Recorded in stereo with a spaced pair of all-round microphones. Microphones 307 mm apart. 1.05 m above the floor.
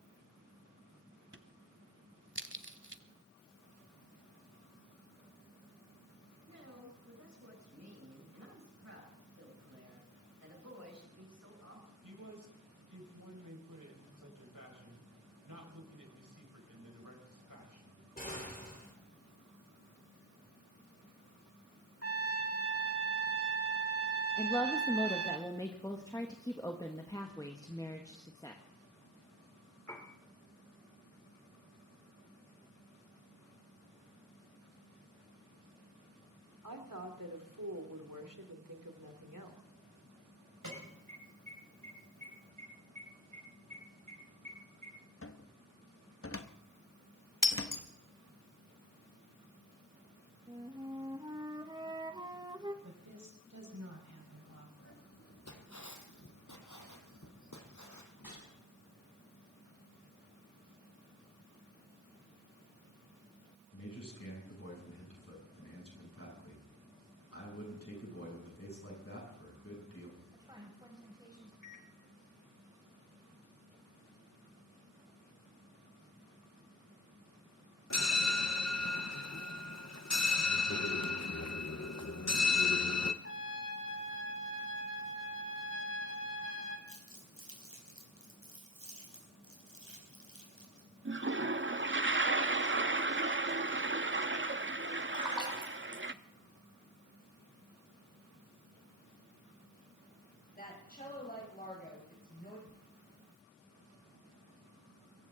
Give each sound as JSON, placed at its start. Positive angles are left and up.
{"t": 1.3, "sound": "a crack", "side_deg": -35, "distance_m": 1.0}
{"t": 6.5, "sound": "a woman speaking", "side_deg": -55, "distance_m": 8.5}
{"t": 12.0, "sound": "a man speaking", "side_deg": -80, "distance_m": 5.5}
{"t": 18.2, "sound": "an explosion", "side_deg": 25, "distance_m": 4.0}
{"t": 22.0, "sound": "a trumpet", "side_deg": -45, "distance_m": 1.4}
{"t": 24.4, "sound": "a woman speaking", "side_deg": 10, "distance_m": 1.2}
{"t": 29.9, "sound": "a piano", "side_deg": 10, "distance_m": 2.5}
{"t": 36.6, "sound": "a woman speaking", "side_deg": -75, "distance_m": 2.5}
{"t": 40.6, "sound": "an alarm", "side_deg": -65, "distance_m": 6.0}
{"t": 45.2, "sound": "a cupboard door", "side_deg": 45, "distance_m": 0.7}
{"t": 47.4, "sound": "breaking glass", "side_deg": 75, "distance_m": 1.5}
{"t": 50.5, "sound": "a flute", "side_deg": -15, "distance_m": 1.1}
{"t": 52.8, "sound": "a woman speaking", "side_deg": -65, "distance_m": 5.5}
{"t": 54.8, "sound": "footsteps", "side_deg": 40, "distance_m": 2.5}
{"t": 58.1, "sound": "a whoosh", "side_deg": 90, "distance_m": 7.5}
{"t": 63.7, "sound": "a man speaking", "side_deg": 45, "distance_m": 8.0}
{"t": 70.3, "sound": "a woman speaking", "side_deg": -15, "distance_m": 6.5}
{"t": 71.6, "sound": "a microwave", "side_deg": 75, "distance_m": 1.5}
{"t": 77.9, "sound": "a bell", "side_deg": 55, "distance_m": 0.9}
{"t": 83.2, "sound": "a trumpet", "side_deg": 45, "distance_m": 4.0}
{"t": 86.9, "sound": "crumpling", "side_deg": -40, "distance_m": 4.5}
{"t": 91.0, "sound": "a toilet flushing", "side_deg": -35, "distance_m": 0.6}
{"t": 95.1, "sound": "a splash", "side_deg": -85, "distance_m": 3.5}
{"t": 100.6, "sound": "a woman speaking", "side_deg": 25, "distance_m": 4.5}
{"t": 102.7, "sound": "a squeak", "side_deg": 55, "distance_m": 2.5}